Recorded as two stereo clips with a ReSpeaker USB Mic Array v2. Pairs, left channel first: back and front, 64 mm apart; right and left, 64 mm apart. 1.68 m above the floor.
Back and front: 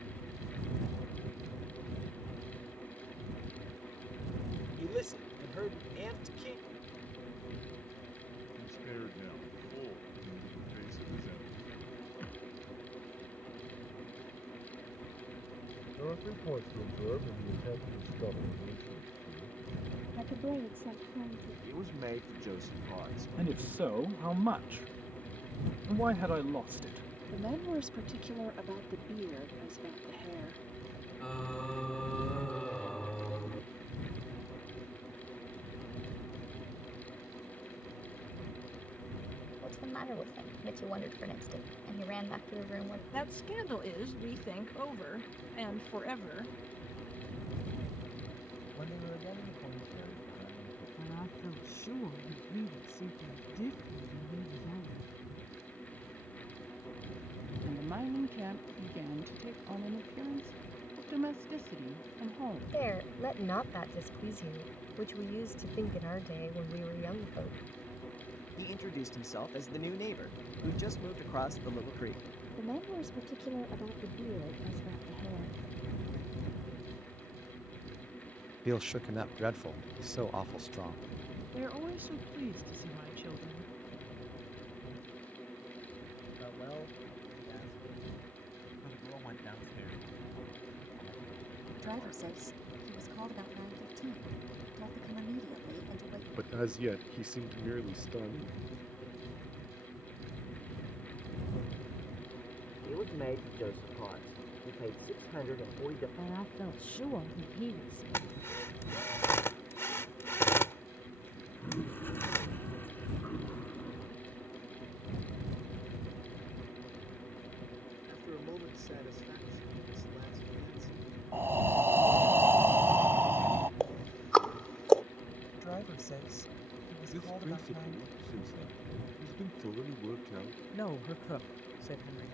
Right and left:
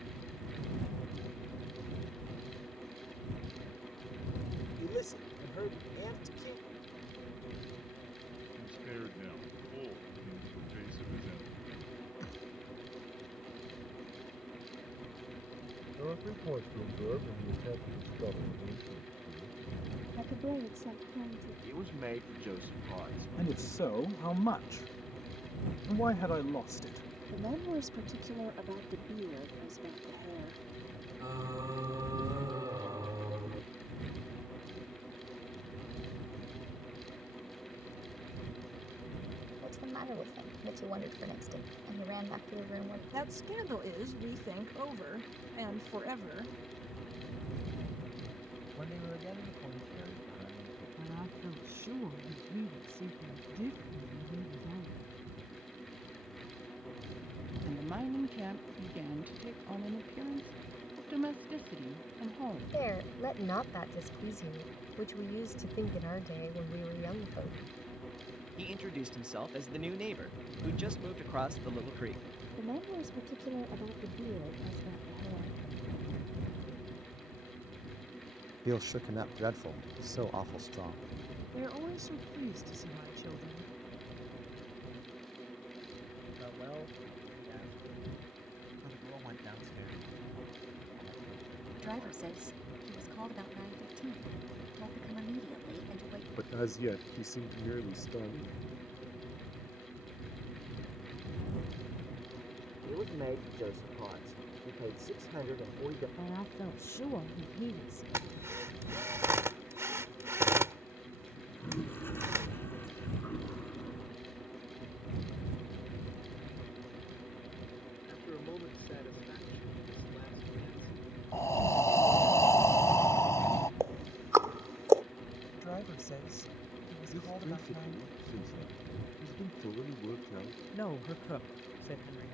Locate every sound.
4.8 s a man speaking: 80° right
8.6 s a man speaking: 155° left
12.2 s a thud: 115° right
16.0 s a man speaking: 135° left
20.1 s a woman speaking: 55° left
21.6 s a man speaking: 25° left
23.4 s a man speaking: 60° right
27.3 s a woman speaking: 75° left
31.2 s singing: 105° left
39.6 s a woman speaking: 110° left
43.1 s a woman speaking: 115° left
48.8 s a man speaking: 170° left
51.0 s a woman speaking: 135° left
57.7 s a woman speaking: 35° left
62.7 s a woman speaking: 130° right
68.6 s a man speaking: 160° left
72.6 s a woman speaking: 80° left
78.7 s a man speaking: 80° left
81.5 s a woman speaking: 65° left
86.4 s a man speaking: 145° left
88.8 s a man speaking: 125° left
91.8 s a woman speaking: 15° left
96.4 s a man speaking: 70° right
102.8 s a man speaking: 120° left
106.2 s a woman speaking: 120° right
108.1 s a drill: 130° left
111.5 s a toilet flushing: 130° right
118.1 s a man speaking: 25° right
121.3 s breathing: 50° right
123.8 s ticking: 105° left
125.5 s a woman speaking: 135° right
127.1 s a man speaking: 85° right
130.7 s a woman speaking: 140° right